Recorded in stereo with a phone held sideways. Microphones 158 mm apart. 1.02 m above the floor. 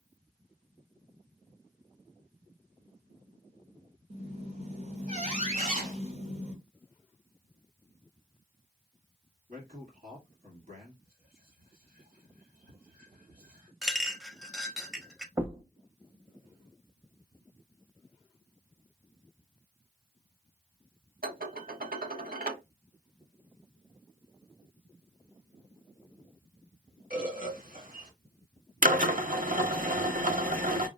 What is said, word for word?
Redcoat hop from brand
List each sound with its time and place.
4.1 s a squeak: 50° right (ahead or behind), 1.3 m
5.5 s a zipper: 60° right (ahead or behind), 2.5 m
9.5 s a man speaking: 60° right (ahead or behind), 1.3 m
11.0 s whispering: 70° right (ahead or behind), 3 m
13.8 s a clink: centre (ahead or behind), 0.6 m
15.4 s a thud: 15° right (ahead or behind), 0.6 m
21.2 s dishes clattering: 65° right (ahead or behind), 0.7 m
27.1 s a bird: 65° right (ahead or behind), 1.4 m
28.8 s a drill: 60° right (ahead or behind), 0.6 m